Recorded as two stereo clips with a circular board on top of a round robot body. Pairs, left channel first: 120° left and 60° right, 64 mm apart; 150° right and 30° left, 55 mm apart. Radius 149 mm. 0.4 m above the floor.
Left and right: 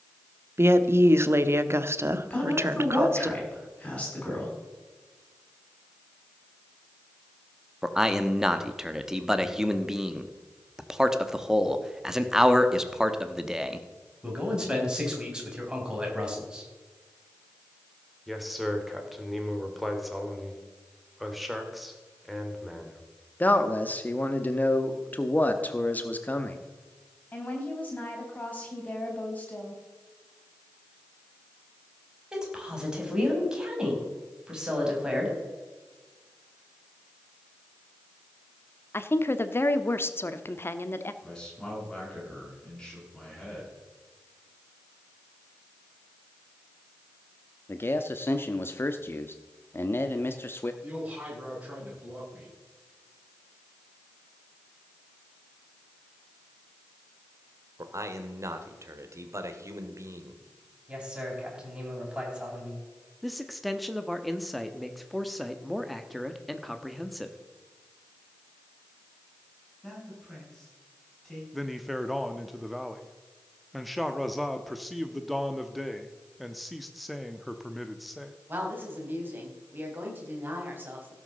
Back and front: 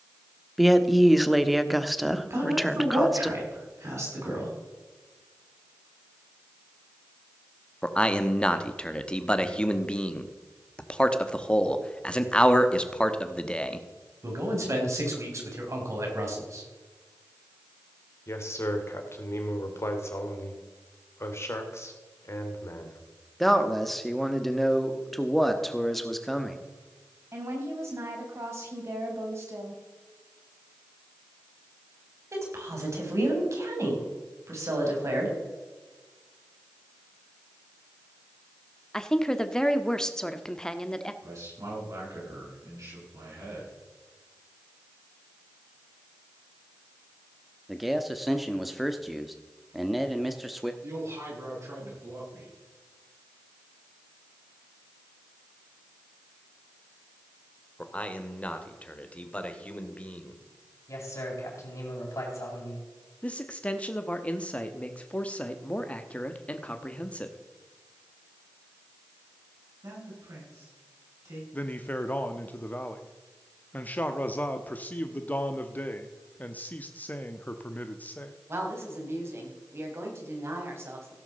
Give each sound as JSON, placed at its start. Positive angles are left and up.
{"t": 0.6, "sound": "a woman speaking", "azimuth_deg": -60, "distance_m": 1.1}
{"t": 2.3, "sound": "a woman speaking", "azimuth_deg": 50, "distance_m": 5.5}
{"t": 7.8, "sound": "a man speaking", "azimuth_deg": -125, "distance_m": 1.2}
{"t": 14.2, "sound": "a man speaking", "azimuth_deg": 15, "distance_m": 3.5}
{"t": 18.3, "sound": "a man speaking", "azimuth_deg": -150, "distance_m": 2.5}
{"t": 23.4, "sound": "a man speaking", "azimuth_deg": 125, "distance_m": 1.2}
{"t": 27.3, "sound": "a woman speaking", "azimuth_deg": 55, "distance_m": 3.5}
{"t": 32.3, "sound": "a woman speaking", "azimuth_deg": 15, "distance_m": 4.0}
{"t": 38.9, "sound": "a woman speaking", "azimuth_deg": 135, "distance_m": 1.1}
{"t": 41.2, "sound": "a man speaking", "azimuth_deg": 40, "distance_m": 7.0}
{"t": 47.7, "sound": "a man speaking", "azimuth_deg": 115, "distance_m": 0.9}
{"t": 50.8, "sound": "a man speaking", "azimuth_deg": 10, "distance_m": 6.0}
{"t": 57.8, "sound": "a man speaking", "azimuth_deg": -90, "distance_m": 1.8}
{"t": 60.9, "sound": "a man speaking", "azimuth_deg": -135, "distance_m": 4.0}
{"t": 63.2, "sound": "a man speaking", "azimuth_deg": -150, "distance_m": 1.1}
{"t": 69.8, "sound": "a man speaking", "azimuth_deg": 35, "distance_m": 6.0}
{"t": 71.5, "sound": "a man speaking", "azimuth_deg": -150, "distance_m": 0.9}
{"t": 78.5, "sound": "a woman speaking", "azimuth_deg": -5, "distance_m": 3.5}